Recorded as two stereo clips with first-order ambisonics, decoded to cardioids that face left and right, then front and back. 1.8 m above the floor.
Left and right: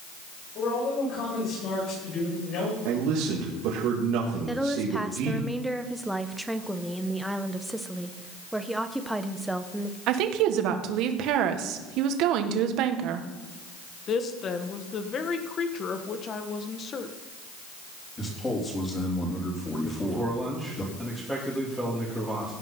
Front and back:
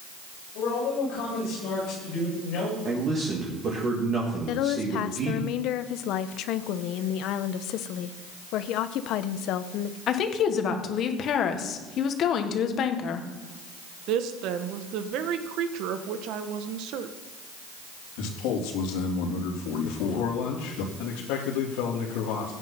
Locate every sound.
0.6 s a man speaking: 40° left, 7.5 m; by 2.8 s 55° left, 8.5 m
2.9 s a man speaking: 120° right, 3 m
4.5 s a woman speaking: 5° right, 0.9 m
10.1 s a woman speaking: 55° right, 1.7 m
14.1 s a woman speaking: 150° left, 1.2 m
18.2 s a man speaking: 15° left, 3.5 m
19.8 s a man speaking: 5° left, 2.5 m